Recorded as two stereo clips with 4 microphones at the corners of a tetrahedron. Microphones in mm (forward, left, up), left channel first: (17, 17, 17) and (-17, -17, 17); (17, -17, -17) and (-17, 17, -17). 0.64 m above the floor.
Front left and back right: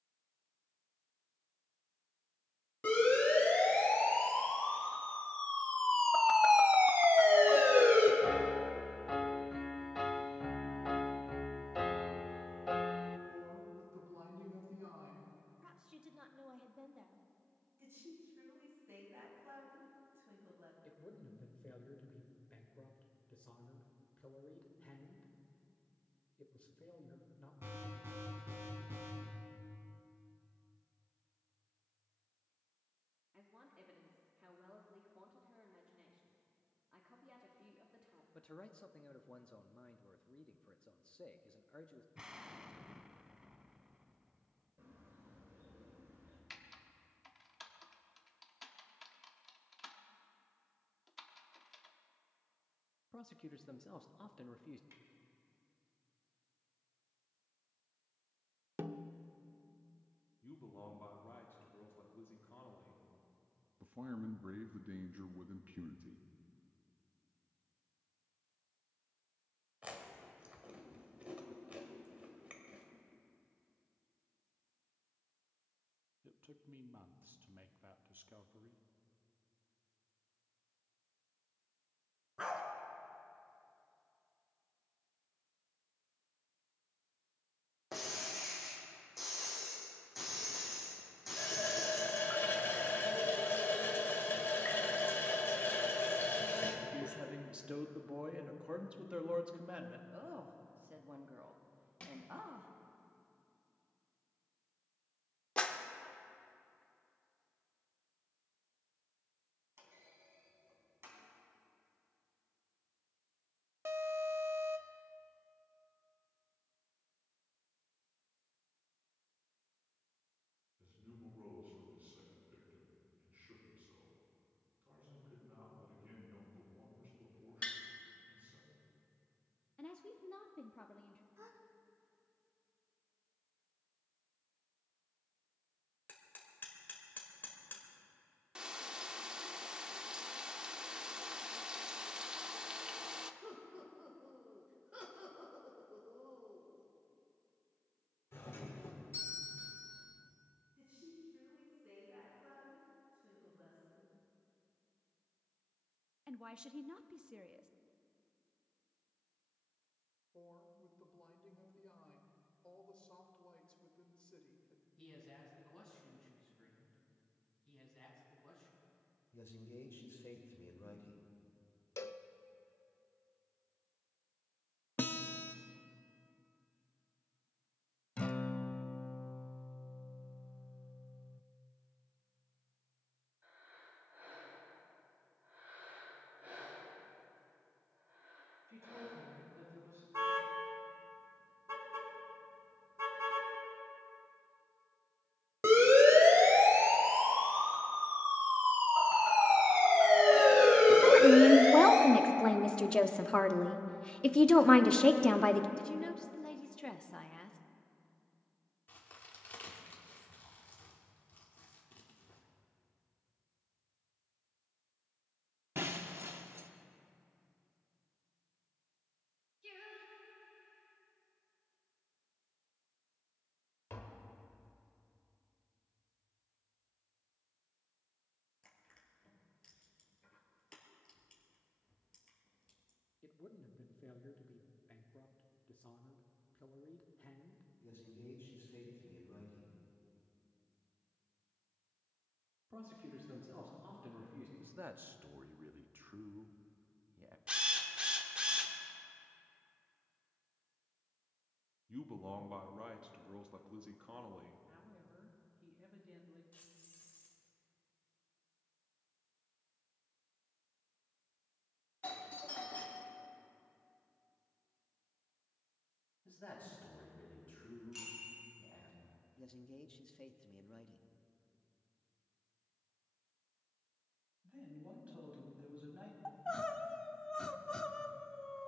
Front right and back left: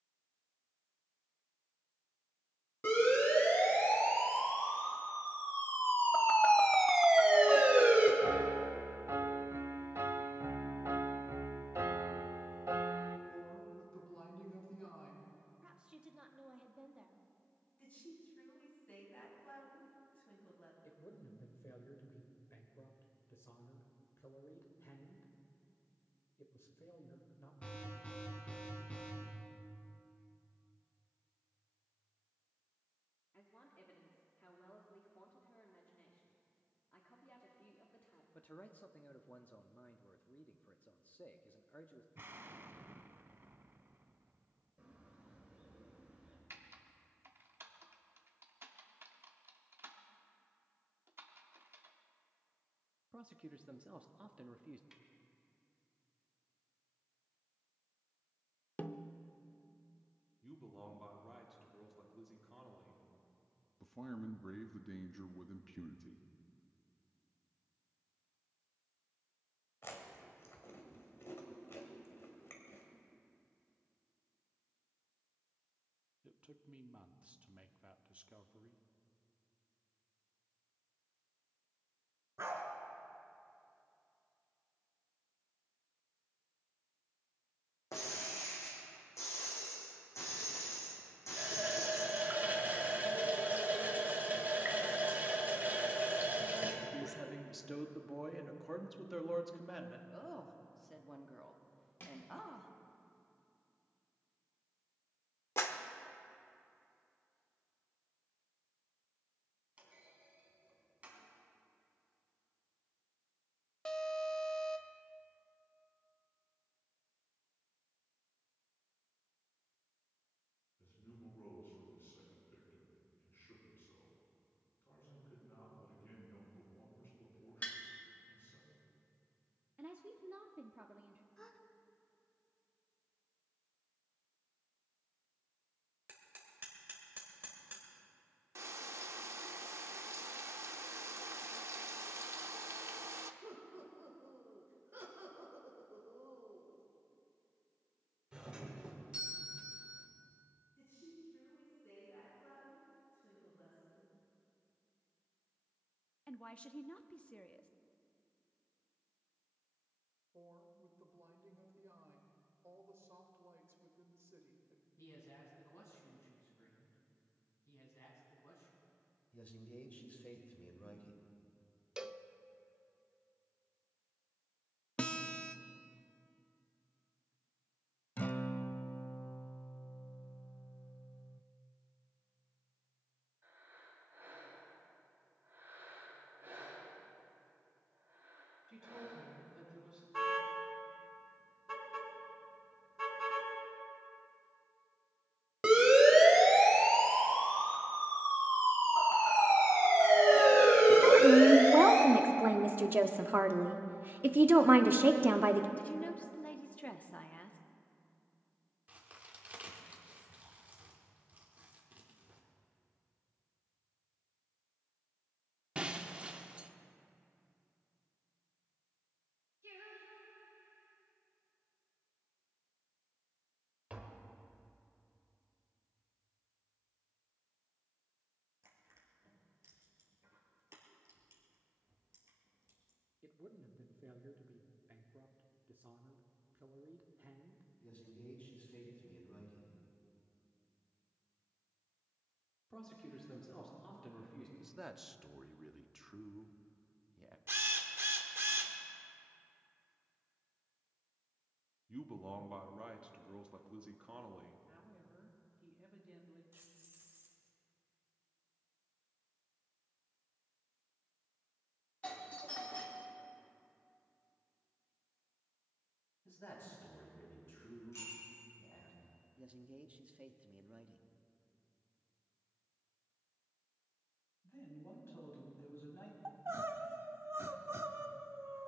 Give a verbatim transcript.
With the blinding of the eye. Perhaps she did not know I had been there. Did she truly say that, Cloudy? twinkled Levin. It wouldn't have been failure to be bankrupt, dishonored, pilloried, hanged. It was failure, not As one evidence how Wellesley haunted her imagination, I copy out a few of the titles. But to write something out of one's own mind worth reading for its own sake is an arduous... Prosecutors themselves often refuse. You belong by rights to girls like Lizzie Connolly. The firemen brave the danger with impunity. It took me months to make that discovery. Having bestowed the boy in accordance with their Lord's commandment. Oh, said one girl, and ah. As Numa rose from his second victim and shook himself, Tarzan could not but again note the wondrous proportions and set. And as we've not been properly introduced. Did she truly say that, Cloudy? twinkled Leslie. And why should he not be serious? For, with the blinding of the eye, all the soft lights within the city had... He has asked the question, she screamed. He has asked the question. He has engaged his fate to me in writing. She told him that there was... Well then, explained Mister Joseph heartily. If you don't mind a shakedown by the... Did you notice the lady's dress, I asked. It wouldn't have been failure to be bankrupt, dishonored, pilloried, hanged. He has engaged his fate to me in writing. Prosecutors themselves often refuse. Is that story really true? Yeah. You belong by rights to girls like Lizzie Connolly. However, he evidently... Is that story really true? Yeah. He has engaged his fate to me in writing. Then one told him there was a night...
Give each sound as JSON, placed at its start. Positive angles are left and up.
{"t": 2.8, "sound": "a siren", "azimuth_deg": -5, "distance_m": 6.0}
{"t": 8.2, "sound": "a piano", "azimuth_deg": 135, "distance_m": 0.7}
{"t": 13.3, "sound": "a woman speaking", "azimuth_deg": -115, "distance_m": 5.0}
{"t": 15.6, "sound": "a woman speaking", "azimuth_deg": 175, "distance_m": 1.2}
{"t": 17.8, "sound": "a woman speaking", "azimuth_deg": -100, "distance_m": 4.0}
{"t": 20.8, "sound": "a man speaking", "azimuth_deg": -15, "distance_m": 2.0}
{"t": 27.6, "sound": "an alarm", "azimuth_deg": -105, "distance_m": 3.5}
{"t": 33.3, "sound": "a woman speaking", "azimuth_deg": -75, "distance_m": 1.3}
{"t": 38.3, "sound": "a man speaking", "azimuth_deg": -10, "distance_m": 0.6}
{"t": 42.1, "sound": "an explosion", "azimuth_deg": 155, "distance_m": 0.8}
{"t": 44.8, "sound": "a bird", "azimuth_deg": -160, "distance_m": 3.0}
{"t": 46.5, "sound": "typing on a keyboard", "azimuth_deg": 135, "distance_m": 1.1}
{"t": 53.1, "sound": "a man speaking", "azimuth_deg": 110, "distance_m": 0.6}
{"t": 54.9, "sound": "a snare drum", "azimuth_deg": -145, "distance_m": 1.5}
{"t": 58.8, "sound": "a snare drum", "azimuth_deg": -95, "distance_m": 0.6}
{"t": 60.4, "sound": "a man speaking", "azimuth_deg": 50, "distance_m": 1.7}
{"t": 63.8, "sound": "a man speaking", "azimuth_deg": -125, "distance_m": 0.6}
{"t": 69.8, "sound": "chewing", "azimuth_deg": -75, "distance_m": 1.8}
{"t": 76.2, "sound": "a man speaking", "azimuth_deg": -170, "distance_m": 0.8}
{"t": 82.4, "sound": "a dog barking", "azimuth_deg": 155, "distance_m": 2.0}
{"t": 87.9, "sound": "breaking glass", "azimuth_deg": -50, "distance_m": 5.0}
{"t": 91.4, "sound": "a running tap", "azimuth_deg": 85, "distance_m": 1.8}
{"t": 96.9, "sound": "a man speaking", "azimuth_deg": -140, "distance_m": 1.1}
{"t": 100.1, "sound": "a woman speaking", "azimuth_deg": -130, "distance_m": 1.0}
{"t": 102.0, "sound": "crushing", "azimuth_deg": -15, "distance_m": 1.7}
{"t": 105.6, "sound": "a clap", "azimuth_deg": -20, "distance_m": 1.0}
{"t": 109.8, "sound": "a clunk", "azimuth_deg": -165, "distance_m": 3.5}
{"t": 113.8, "sound": "an alarm", "azimuth_deg": -115, "distance_m": 0.7}
{"t": 120.8, "sound": "a man speaking", "azimuth_deg": -80, "distance_m": 7.0}
{"t": 127.6, "sound": "tapping", "azimuth_deg": -5, "distance_m": 1.3}
{"t": 129.8, "sound": "a woman speaking", "azimuth_deg": 105, "distance_m": 0.7}
{"t": 131.4, "sound": "a gasp", "azimuth_deg": -120, "distance_m": 1.3}
{"t": 136.1, "sound": "hammering", "azimuth_deg": 95, "distance_m": 2.0}
{"t": 138.6, "sound": "frying", "azimuth_deg": 155, "distance_m": 0.6}
{"t": 143.4, "sound": "laughter", "azimuth_deg": 165, "distance_m": 2.5}
{"t": 148.3, "sound": "a doorbell", "azimuth_deg": 70, "distance_m": 2.5}
{"t": 150.8, "sound": "a woman speaking", "azimuth_deg": -75, "distance_m": 7.0}
{"t": 156.3, "sound": "a woman speaking", "azimuth_deg": -80, "distance_m": 0.6}
{"t": 160.3, "sound": "a woman speaking", "azimuth_deg": 115, "distance_m": 1.9}
{"t": 165.0, "sound": "a man speaking", "azimuth_deg": -30, "distance_m": 4.5}
{"t": 169.3, "sound": "a man speaking", "azimuth_deg": 15, "distance_m": 2.0}
{"t": 172.0, "sound": "a cowbell", "azimuth_deg": 65, "distance_m": 0.5}
{"t": 175.0, "sound": "a guitar", "azimuth_deg": 20, "distance_m": 0.7}
{"t": 178.2, "sound": "a guitar", "azimuth_deg": -5, "distance_m": 0.5}
{"t": 183.4, "sound": "breathing", "azimuth_deg": 180, "distance_m": 5.0}
{"t": 188.7, "sound": "a woman speaking", "azimuth_deg": -150, "distance_m": 6.5}
{"t": 190.1, "sound": "a car horn", "azimuth_deg": -145, "distance_m": 2.5}
{"t": 195.6, "sound": "a siren", "azimuth_deg": -155, "distance_m": 2.5}
{"t": 201.0, "sound": "a woman speaking", "azimuth_deg": 110, "distance_m": 0.9}
{"t": 205.8, "sound": "a woman speaking", "azimuth_deg": -15, "distance_m": 0.8}
{"t": 208.9, "sound": "a crack", "azimuth_deg": 90, "distance_m": 1.8}
{"t": 215.8, "sound": "breaking glass", "azimuth_deg": -160, "distance_m": 0.8}
{"t": 219.6, "sound": "singing", "azimuth_deg": 155, "distance_m": 5.5}
{"t": 223.9, "sound": "tapping", "azimuth_deg": 75, "distance_m": 1.8}
{"t": 228.6, "sound": "crushing", "azimuth_deg": 120, "distance_m": 2.5}
{"t": 233.2, "sound": "a man speaking", "azimuth_deg": 100, "distance_m": 1.0}
{"t": 237.8, "sound": "a man speaking", "azimuth_deg": 10, "distance_m": 5.5}
{"t": 242.7, "sound": "a man speaking", "azimuth_deg": -115, "distance_m": 1.9}
{"t": 244.6, "sound": "a man speaking", "azimuth_deg": -145, "distance_m": 0.8}
{"t": 247.5, "sound": "a drill", "azimuth_deg": 160, "distance_m": 1.2}
{"t": 251.9, "sound": "a man speaking", "azimuth_deg": 180, "distance_m": 0.9}
{"t": 254.7, "sound": "a woman speaking", "azimuth_deg": 180, "distance_m": 1.3}
{"t": 256.5, "sound": "keys jangling", "azimuth_deg": 100, "distance_m": 1.9}
{"t": 262.0, "sound": "a doorbell", "azimuth_deg": 10, "distance_m": 2.5}
{"t": 266.2, "sound": "a man speaking", "azimuth_deg": -10, "distance_m": 5.0}
{"t": 267.9, "sound": "a bicycle bell", "azimuth_deg": -50, "distance_m": 5.5}
{"t": 269.4, "sound": "a man speaking", "azimuth_deg": 105, "distance_m": 0.8}
{"t": 274.4, "sound": "a man speaking", "azimuth_deg": -75, "distance_m": 4.0}
{"t": 276.2, "sound": "crying", "azimuth_deg": 120, "distance_m": 0.8}